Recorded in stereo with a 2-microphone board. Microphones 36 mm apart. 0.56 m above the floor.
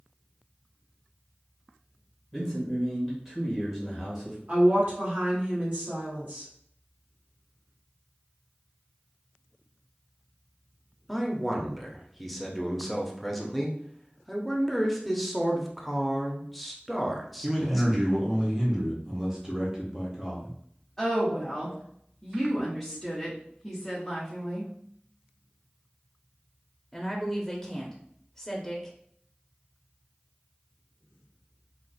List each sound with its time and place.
2.3 s a man speaking: 5° right (ahead or behind), 1.6 m
4.5 s a woman speaking: 45° right (ahead or behind), 1.8 m
11.1 s a man speaking: centre (ahead or behind), 0.6 m
17.4 s a man speaking: 15° right (ahead or behind), 0.8 m
21.0 s a woman speaking: 5° left (ahead or behind), 1.6 m
26.9 s a woman speaking: 5° left (ahead or behind), 0.6 m